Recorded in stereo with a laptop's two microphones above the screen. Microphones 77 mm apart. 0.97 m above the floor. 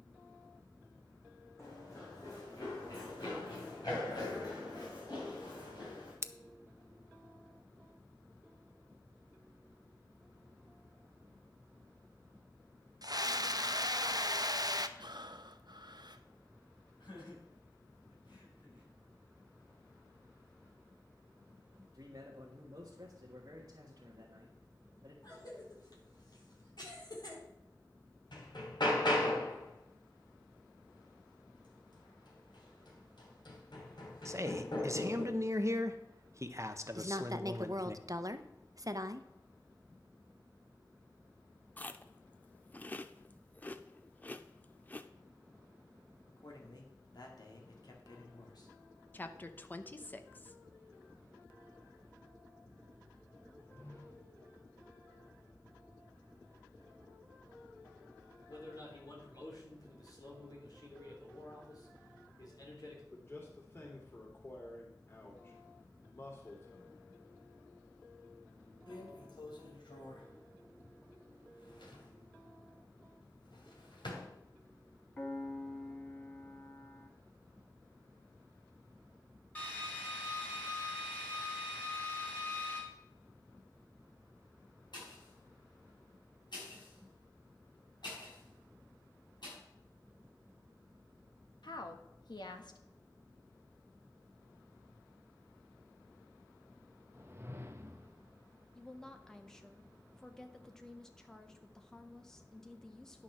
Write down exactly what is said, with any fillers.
Three men on who most rested were very taciturn that night, but it... Say, is Hamden near here? He asked of a slim woman. Does not that make the world duller? Said I. Accordingly, that day it kept getting worse. Chapter twenty-six. Whether or not he won promotion through the slow-moving machinery of the War Office, his energetic... But just the thing for acquiring, ouch, muscle tone. Then he closed in the drawer. He asked. You will not, I am sure, forget that the dream is charged with the harmless, indeed the useful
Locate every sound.
1.6 s running footsteps: 35° left (ahead or behind), 3 m; by 6.1 s 70° left (ahead or behind), 7 m
6.2 s scissors: 35° right (ahead or behind), 0.6 m
13.0 s a scream: 55° right (ahead or behind), 0.8 m
15.0 s breathing: 65° right (ahead or behind), 0.6 m
17.0 s laughter: 70° left (ahead or behind), 6.5 m
21.9 s a man speaking: 55° right (ahead or behind), 1.4 m
25.2 s a cough: 60° left (ahead or behind), 3.5 m
28.3 s hammering: 75° left (ahead or behind), 2.5 m
34.2 s a man speaking: 40° right (ahead or behind), 0.8 m
37.0 s a woman speaking: 50° right (ahead or behind), 0.8 m
41.8 s chewing: 20° left (ahead or behind), 0.5 m
46.3 s a man speaking: 60° left (ahead or behind), 1.8 m
49.1 s a woman speaking: 25° left (ahead or behind), 0.6 m
53.5 s a whoosh: 30° left (ahead or behind), 1.7 m
58.5 s a man speaking: 55° left (ahead or behind), 3.5 m
63.1 s a man speaking: 35° left (ahead or behind), 3 m
68.9 s a drawer: 85° left, 2.5 m
75.2 s a piano: 25° left (ahead or behind), 1.8 m
79.5 s a drill: 20° left (ahead or behind), 3 m
84.9 s a pop: 70° left (ahead or behind), 6.5 m
91.6 s a woman speaking: 65° left (ahead or behind), 1.2 m
97.1 s a whoosh: 30° right (ahead or behind), 0.6 m
98.8 s a woman speaking: 5° left (ahead or behind), 0.6 m